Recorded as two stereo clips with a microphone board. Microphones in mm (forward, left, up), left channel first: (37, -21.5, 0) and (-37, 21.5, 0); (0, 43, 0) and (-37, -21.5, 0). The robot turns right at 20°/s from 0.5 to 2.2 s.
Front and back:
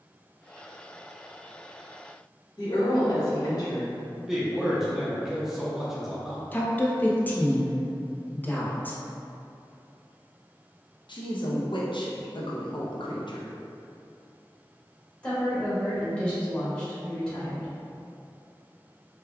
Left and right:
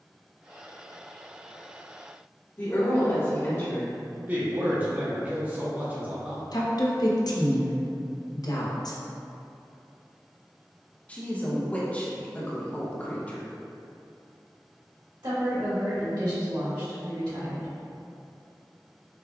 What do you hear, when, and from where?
2.6 s a woman speaking: 10° left, 1.3 m
4.3 s a man speaking: 135° right, 0.7 m
6.5 s a woman speaking: 35° left, 0.6 m
11.1 s a woman speaking: 10° right, 0.7 m
15.2 s a woman speaking: 105° right, 1.7 m